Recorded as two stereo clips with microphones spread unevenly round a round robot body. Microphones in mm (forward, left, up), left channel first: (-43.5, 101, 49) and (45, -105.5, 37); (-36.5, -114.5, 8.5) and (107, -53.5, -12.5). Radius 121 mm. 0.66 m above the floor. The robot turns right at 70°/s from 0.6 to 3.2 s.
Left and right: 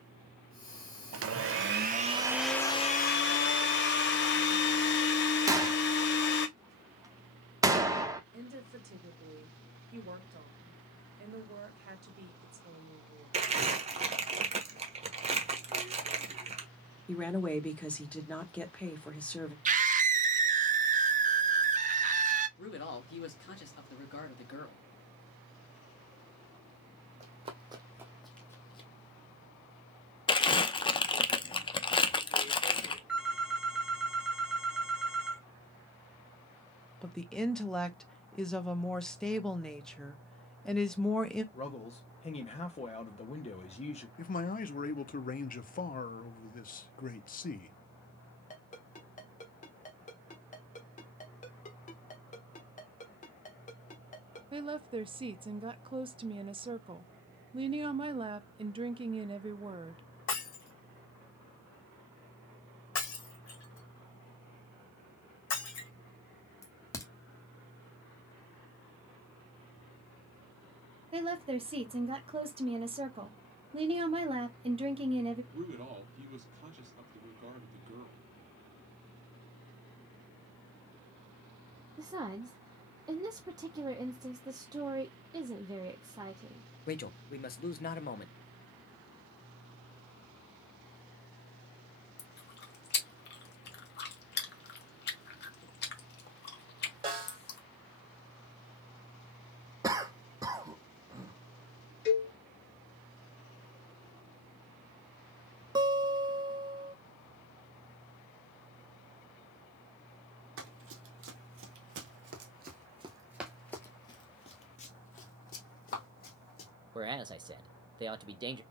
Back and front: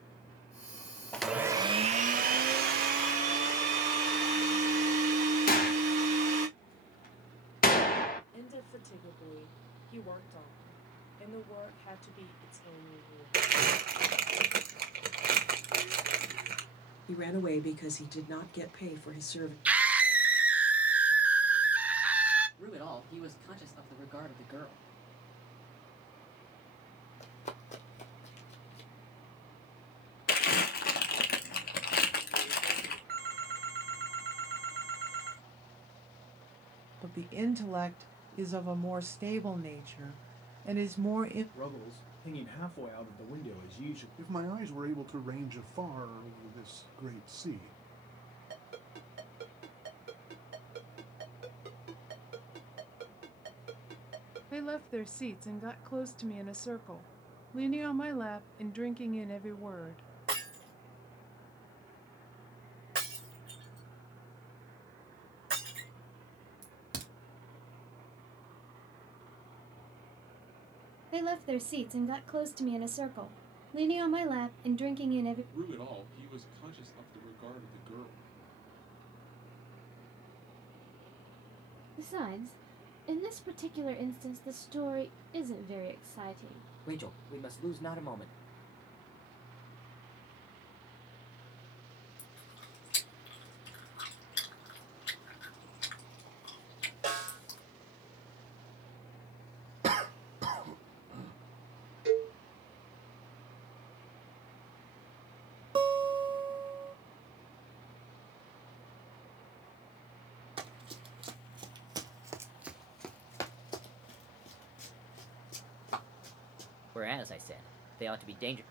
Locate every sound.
1.1 s a blender: 70° right, 0.8 m; by 6.5 s 75° left, 0.8 m
5.5 s a gunshot: 140° right, 1.0 m
8.3 s a woman speaking: 110° right, 1.3 m
13.3 s crumpling: 5° right, 1.0 m
17.1 s a woman speaking: 160° right, 1.1 m
19.6 s a scream: 45° right, 0.7 m
22.6 s a man speaking: 110° left, 1.2 m
27.2 s running footsteps: 125° right, 1.3 m; by 28.9 s 170° left, 0.9 m
30.3 s crumpling: straight behind, 0.6 m
33.1 s a phone ringing: 20° left, 2.0 m
37.0 s a woman speaking: 20° left, 0.7 m
41.5 s a man speaking: 160° left, 0.7 m
44.2 s a man speaking: 75° left, 0.6 m
48.5 s a ringtone: 55° left, 1.4 m
54.5 s a woman speaking: 65° right, 0.5 m
60.3 s breaking glass: 80° left, 2.5 m
66.6 s a crack: 35° left, 1.2 m
71.1 s a woman speaking: 10° right, 1.0 m
75.5 s a man speaking: 20° right, 1.5 m
82.0 s a woman speaking: 5° right, 0.7 m
86.9 s a man speaking: 135° left, 0.7 m
92.2 s chewing: 160° left, 1.2 m
97.0 s a snare drum: straight ahead, 2.5 m
99.8 s a cough: 5° left, 0.9 m
102.0 s a cowbell: 70° left, 2.5 m
105.8 s a guitar: 5° right, 0.9 m
110.6 s running footsteps: 35° right, 1.5 m; by 116.7 s 160° left, 2 m
117.0 s a man speaking: 30° right, 0.6 m